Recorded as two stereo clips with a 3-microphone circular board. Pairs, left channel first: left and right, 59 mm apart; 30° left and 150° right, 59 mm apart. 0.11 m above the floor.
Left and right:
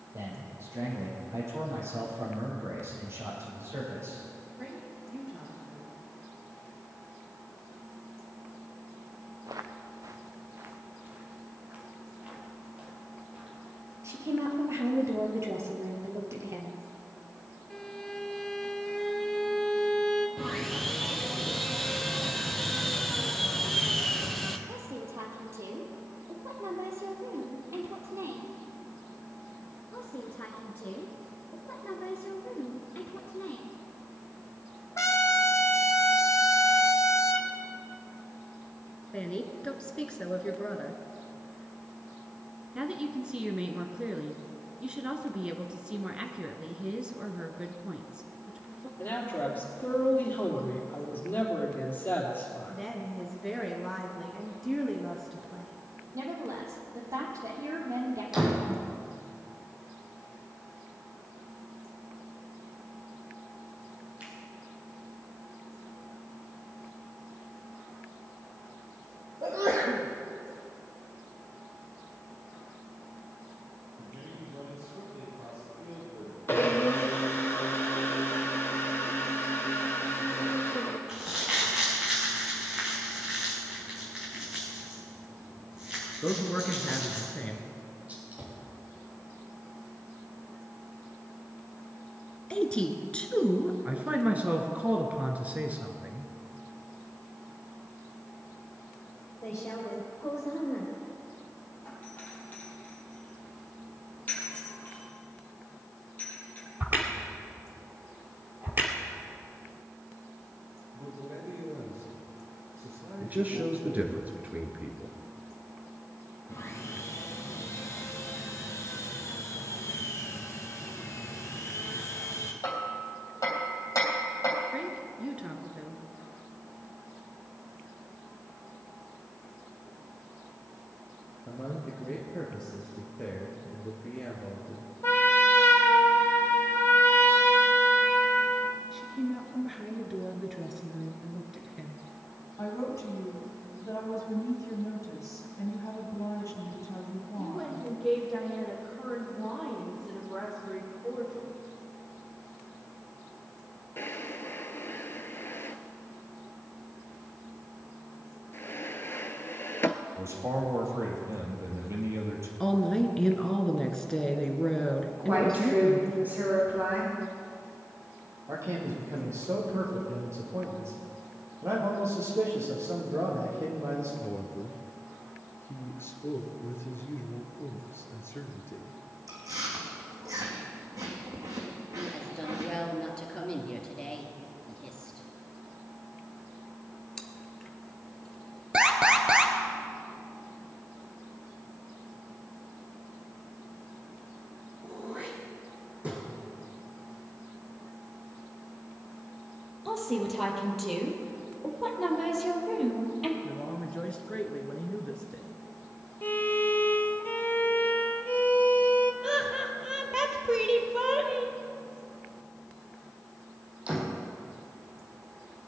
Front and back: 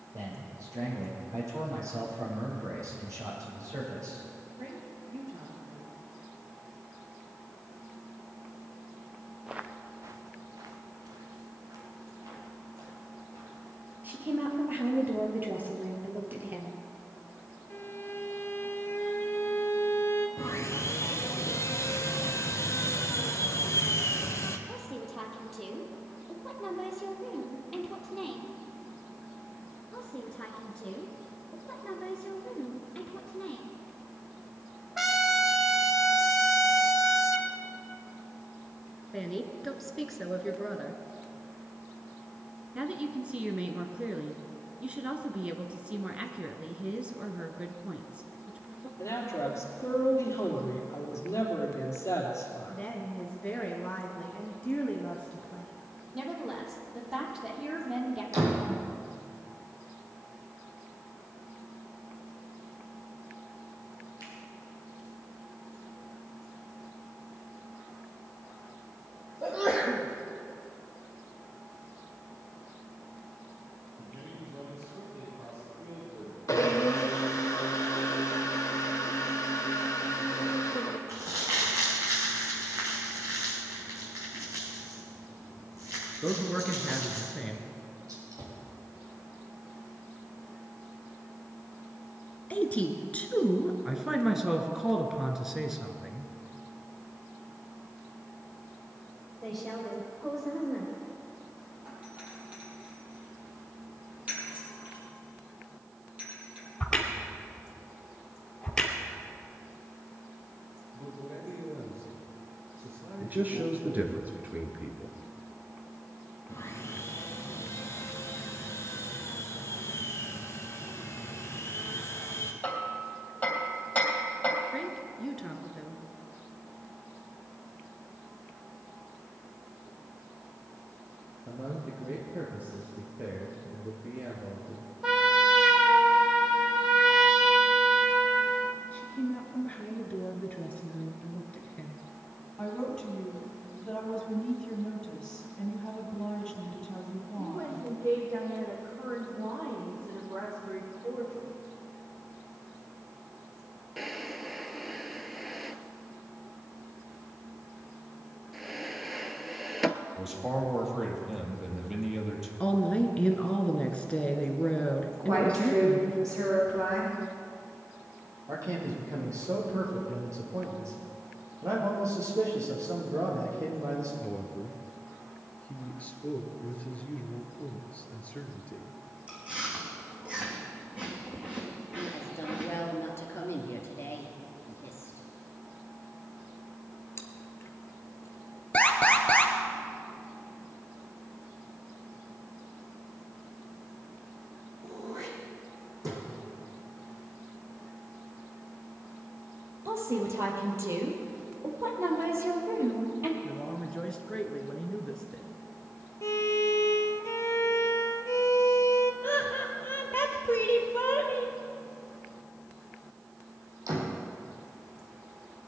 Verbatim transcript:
Then, strangling, I tore myself from her embrace and shot to the surface. Great. You tell me. She came out from behind the door of the dressing room and looked at him. Who's he talking to? What number is your room, and what name? Who's he talking to? What number is your room, and what name? Fanny, don't speak so of your brother. Now that you can see your mate more clearly, you should also be able to see more accurately his or her good points. And after I was thoroughly hungry, I was never again satisfied. Then he is very lively and dearly loves to play. Nevertheless, the fact that here men gather... Those who work in hand is the same. Eighty-two? I find myself called upon to say something. They shouted, Hosanna! It just shows the difference between people. Among the great purposes declared in the preamble to... She came out from behind the door of the dressing room and looked at him. I wrote to you that I was beneath your notice, and you have obliged me to tell you why. You went and gave Diana currant wine instead of raspberry cordial. I was far more afraid of him than of any other two. All night and all the next day they rode. Quite true, was her reply. Our camp is becoming so perfect in its appointments that I'm almost suspicious of some drawback hidden by the however, he spoke with his usual coolness and certainty. He has done well not to come in here today, he hissed. I'll see what I can do. What number is your room? And Laurent rejoiced greatly when he knew this thing. That's pretty funny.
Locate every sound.
0.1 s a man speaking: 130° right, 5 m
4.6 s a woman speaking: 165° right, 6.5 m
9.5 s footsteps: 70° right, 1.0 m; by 13.9 s 165° right, 6 m
14.0 s a woman speaking: 100° right, 2.5 m
17.7 s a violin: 15° left, 1.1 m
20.4 s sawing: 5° left, 1.1 m
24.7 s a woman speaking: 60° right, 2.5 m
29.9 s a woman speaking: 90° left, 1.3 m
35.0 s a trumpet: 125° left, 1.3 m
39.1 s a woman speaking: 110° left, 1.1 m
42.8 s a woman speaking: 130° right, 1.2 m
49.0 s a man speaking: 45° left, 3 m
52.7 s a woman speaking: 5° left, 1.6 m
56.1 s a woman speaking: 75° right, 3.5 m
58.3 s a door slam: 170° right, 4 m
64.2 s a finger snap: 155° right, 4 m
69.4 s a sneeze: 80° right, 3 m
74.0 s a man speaking: 115° right, 5.5 m
76.5 s a blender: 45° left, 1.6 m
81.1 s crumpling: 170° right, 4.5 m
86.2 s a man speaking: 105° left, 1.6 m
88.1 s a gunshot: 155° right, 3.5 m
92.5 s a woman speaking: 45° left, 1.2 m
93.8 s a man speaking: 75° right, 1.4 m
99.4 s a woman speaking: 125° left, 4 m
101.8 s a doorbell: 150° left, 4.5 m
106.8 s a crack: 45° right, 2.5 m
110.9 s a man speaking: 115° right, 3.5 m
113.2 s a man speaking: 125° right, 1.6 m
116.5 s sawing: 60° left, 1.3 m
122.6 s hammering: 90° left, 3 m
124.7 s a woman speaking: 50° right, 1.3 m
131.5 s a man speaking: 165° left, 1.8 m
135.0 s a trumpet: 135° left, 1.6 m
138.9 s a woman speaking: 5° right, 1.4 m
142.6 s a woman speaking: 105° left, 3.5 m
147.4 s a woman speaking: straight behind, 4 m
154.0 s a drawer: 125° left, 0.7 m
160.2 s a man speaking: 65° right, 2.5 m
162.6 s a woman speaking: 30° left, 1.3 m
165.2 s a woman speaking: 145° right, 5.5 m
168.5 s a man speaking: 125° right, 4 m
174.2 s a man speaking: 85° left, 1.4 m
179.3 s chewing: 85° right, 3.5 m
181.9 s a woman speaking: 20° left, 2.5 m
187.2 s chewing: 15° left, 1.1 m
188.7 s an alarm: 25° right, 1.2 m
194.8 s throat clearing: 155° right, 3.5 m
199.8 s a woman speaking: straight behind, 2.5 m
203.4 s a man speaking: 75° left, 1.1 m
206.2 s a violin: 40° left, 0.6 m
209.2 s laughter: 15° right, 2 m
213.9 s a door slam: 155° right, 3 m